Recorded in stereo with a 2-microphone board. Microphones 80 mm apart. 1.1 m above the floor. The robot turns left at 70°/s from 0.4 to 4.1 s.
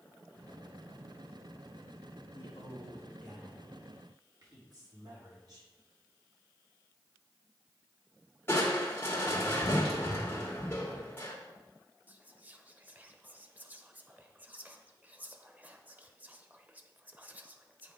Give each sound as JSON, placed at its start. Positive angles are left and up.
{"t": 2.3, "sound": "a man speaking", "azimuth_deg": 70, "distance_m": 3.5}
{"t": 8.5, "sound": "crushing", "side_deg": 25, "distance_m": 2.0}
{"t": 12.1, "sound": "whispering", "side_deg": -20, "distance_m": 0.9}